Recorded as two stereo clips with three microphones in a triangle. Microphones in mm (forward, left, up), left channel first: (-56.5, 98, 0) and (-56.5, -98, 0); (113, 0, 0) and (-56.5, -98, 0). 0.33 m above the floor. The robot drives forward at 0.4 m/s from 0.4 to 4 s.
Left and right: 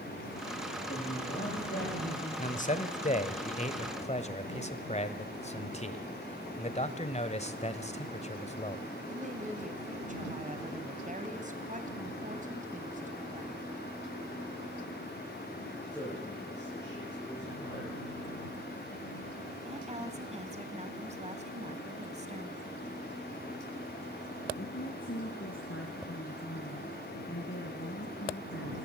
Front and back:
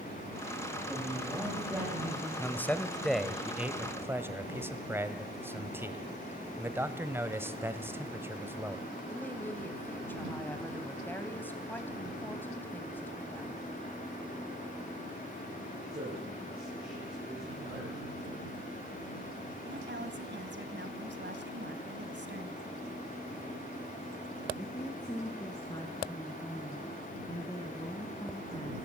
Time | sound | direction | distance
0.9 | a man speaking | 125° left | 9 m
2.4 | a man speaking | 100° left | 1.3 m
9.1 | a woman speaking | 50° right | 2.5 m
15.9 | a man speaking | 165° left | 8.5 m
19.6 | a woman speaking | 140° right | 2 m
24.6 | a woman speaking | 100° left | 3 m